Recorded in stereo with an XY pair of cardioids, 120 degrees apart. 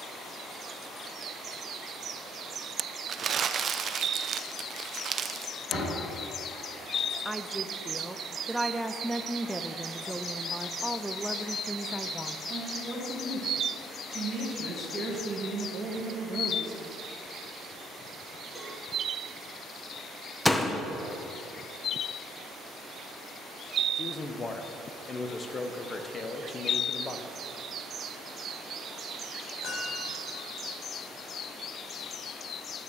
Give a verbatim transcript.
I did feel that I'd ask nothing better than to go in and buy all the lovely things I want. What's the use? Nature is scarcely even older than a rose. Susan barked, and with a stroke of her tail, she made for the bottom.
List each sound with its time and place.
3.1 s crumpling: 45° right, 0.6 m
5.7 s a door slam: 65° left, 4.5 m
7.2 s a woman speaking: 5° right, 0.5 m
12.5 s a woman speaking: 35° right, 2.5 m
18.6 s a cowbell: 5° right, 3 m
20.4 s a door slam: 15° left, 0.8 m
23.9 s a man speaking: 30° left, 1.1 m
29.6 s a chime: 65° left, 4 m